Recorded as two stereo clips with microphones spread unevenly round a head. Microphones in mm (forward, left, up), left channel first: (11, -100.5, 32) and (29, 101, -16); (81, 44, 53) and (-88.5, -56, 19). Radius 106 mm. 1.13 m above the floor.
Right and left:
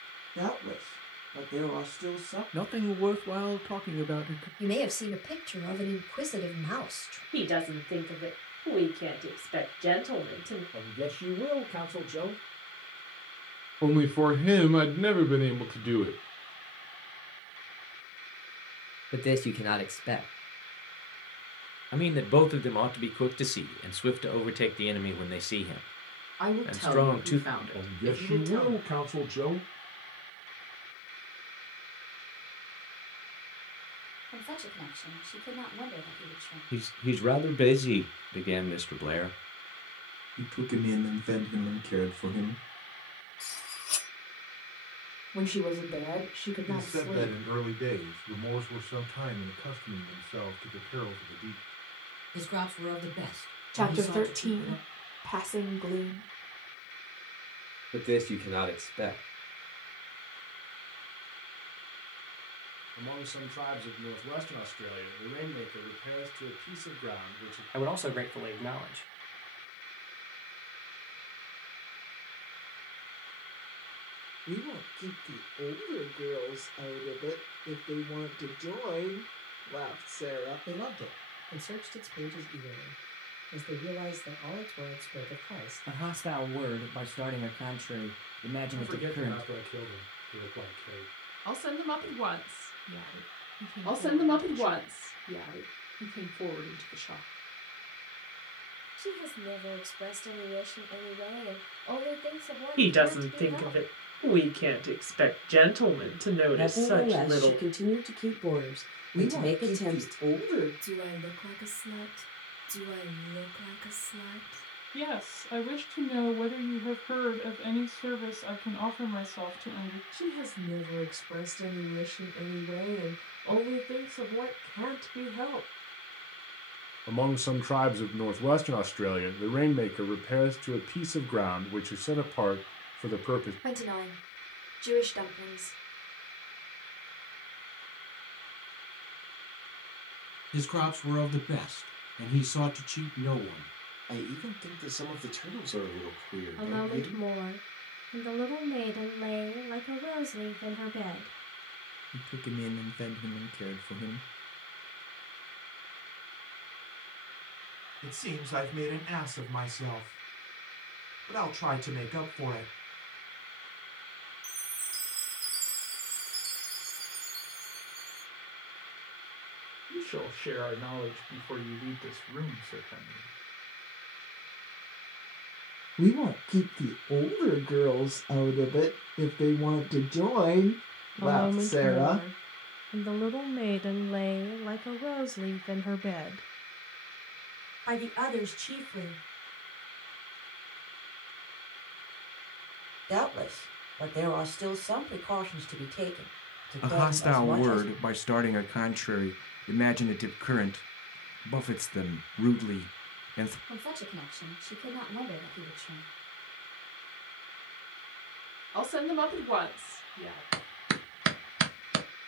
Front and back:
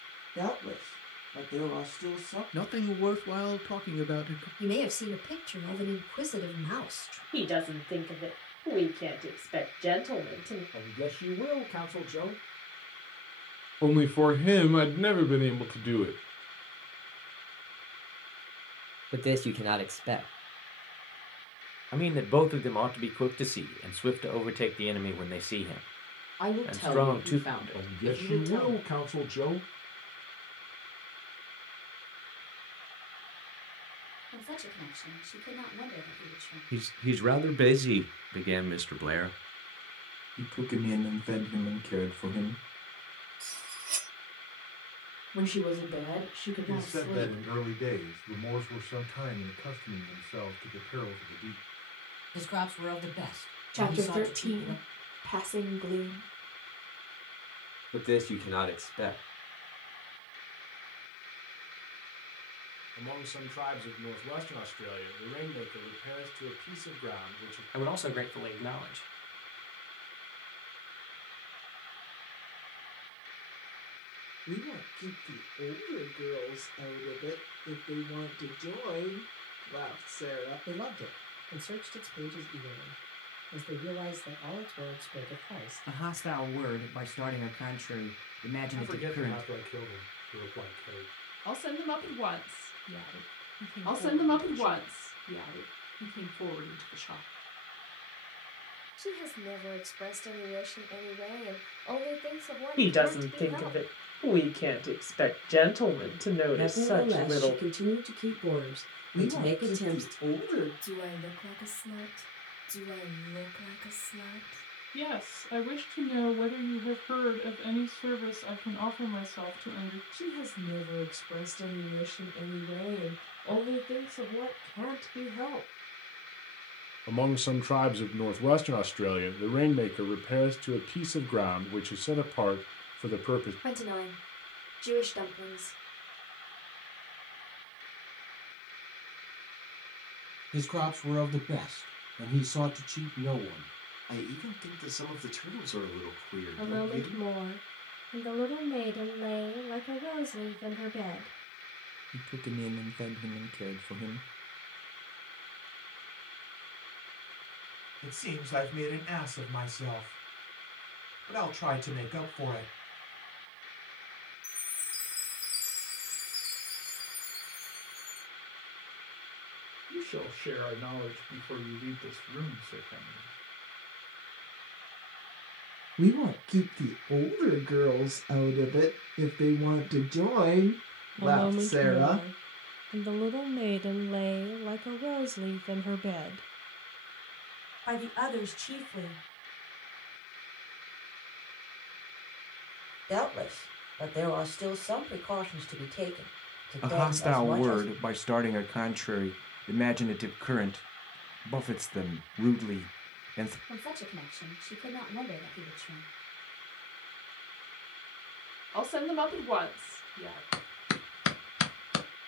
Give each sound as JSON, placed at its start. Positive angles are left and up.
{"t": 0.3, "sound": "a woman speaking", "azimuth_deg": 110, "distance_m": 1.4}
{"t": 2.5, "sound": "a man speaking", "azimuth_deg": 20, "distance_m": 0.8}
{"t": 4.6, "sound": "a woman speaking", "azimuth_deg": -5, "distance_m": 2.5}
{"t": 7.3, "sound": "a woman speaking", "azimuth_deg": 130, "distance_m": 2.5}
{"t": 10.7, "sound": "a man speaking", "azimuth_deg": 35, "distance_m": 1.5}
{"t": 13.8, "sound": "a man speaking", "azimuth_deg": 120, "distance_m": 0.7}
{"t": 19.1, "sound": "a man speaking", "azimuth_deg": -145, "distance_m": 0.6}
{"t": 21.9, "sound": "a man speaking", "azimuth_deg": -50, "distance_m": 0.6}
{"t": 26.4, "sound": "a woman speaking", "azimuth_deg": 95, "distance_m": 1.6}
{"t": 27.7, "sound": "a man speaking", "azimuth_deg": 45, "distance_m": 0.8}
{"t": 34.3, "sound": "a woman speaking", "azimuth_deg": -10, "distance_m": 2.5}
{"t": 36.7, "sound": "a man speaking", "azimuth_deg": -160, "distance_m": 0.5}
{"t": 40.4, "sound": "a man speaking", "azimuth_deg": 115, "distance_m": 1.7}
{"t": 43.4, "sound": "cutlery clinking", "azimuth_deg": -95, "distance_m": 0.9}
{"t": 45.3, "sound": "a woman speaking", "azimuth_deg": -15, "distance_m": 1.7}
{"t": 46.7, "sound": "a man speaking", "azimuth_deg": 50, "distance_m": 2.0}
{"t": 52.3, "sound": "a man speaking", "azimuth_deg": 55, "distance_m": 2.5}
{"t": 53.7, "sound": "a woman speaking", "azimuth_deg": 155, "distance_m": 1.3}
{"t": 57.9, "sound": "a man speaking", "azimuth_deg": 35, "distance_m": 1.4}
{"t": 63.0, "sound": "a man speaking", "azimuth_deg": 60, "distance_m": 1.8}
{"t": 67.7, "sound": "a man speaking", "azimuth_deg": 10, "distance_m": 1.3}
{"t": 74.5, "sound": "a woman speaking", "azimuth_deg": 10, "distance_m": 2.0}
{"t": 80.7, "sound": "a man speaking", "azimuth_deg": 145, "distance_m": 1.4}
{"t": 85.9, "sound": "a man speaking", "azimuth_deg": 25, "distance_m": 0.8}
{"t": 88.8, "sound": "a man speaking", "azimuth_deg": 75, "distance_m": 1.6}
{"t": 91.5, "sound": "a woman speaking", "azimuth_deg": 85, "distance_m": 1.2}
{"t": 93.8, "sound": "a woman speaking", "azimuth_deg": 15, "distance_m": 1.9}
{"t": 99.0, "sound": "a woman speaking", "azimuth_deg": 125, "distance_m": 1.4}
{"t": 102.8, "sound": "a woman speaking", "azimuth_deg": 105, "distance_m": 1.1}
{"t": 106.5, "sound": "a woman speaking", "azimuth_deg": 175, "distance_m": 0.9}
{"t": 109.1, "sound": "a woman speaking", "azimuth_deg": 25, "distance_m": 2.0}
{"t": 110.8, "sound": "a woman speaking", "azimuth_deg": 85, "distance_m": 1.8}
{"t": 114.9, "sound": "a woman speaking", "azimuth_deg": -20, "distance_m": 1.7}
{"t": 120.1, "sound": "a woman speaking", "azimuth_deg": 90, "distance_m": 1.6}
{"t": 127.1, "sound": "a man speaking", "azimuth_deg": 0, "distance_m": 0.6}
{"t": 133.6, "sound": "a woman speaking", "azimuth_deg": 65, "distance_m": 3.0}
{"t": 140.5, "sound": "a man speaking", "azimuth_deg": -80, "distance_m": 0.7}
{"t": 144.1, "sound": "a man speaking", "azimuth_deg": 25, "distance_m": 1.5}
{"t": 146.6, "sound": "a woman speaking", "azimuth_deg": 100, "distance_m": 1.3}
{"t": 152.1, "sound": "a man speaking", "azimuth_deg": -135, "distance_m": 0.6}
{"t": 158.0, "sound": "a man speaking", "azimuth_deg": 70, "distance_m": 3.0}
{"t": 164.4, "sound": "a chime", "azimuth_deg": 65, "distance_m": 3.0}
{"t": 169.9, "sound": "a man speaking", "azimuth_deg": 165, "distance_m": 1.1}
{"t": 176.0, "sound": "a woman speaking", "azimuth_deg": -175, "distance_m": 0.6}
{"t": 181.2, "sound": "a woman speaking", "azimuth_deg": 170, "distance_m": 0.5}
{"t": 187.9, "sound": "a woman speaking", "azimuth_deg": 70, "distance_m": 3.0}
{"t": 193.1, "sound": "a woman speaking", "azimuth_deg": 125, "distance_m": 2.5}
{"t": 196.8, "sound": "a man speaking", "azimuth_deg": -65, "distance_m": 0.6}
{"t": 203.7, "sound": "a woman speaking", "azimuth_deg": 80, "distance_m": 2.5}
{"t": 208.7, "sound": "a woman speaking", "azimuth_deg": 125, "distance_m": 2.0}
{"t": 210.5, "sound": "a clap", "azimuth_deg": 50, "distance_m": 0.6}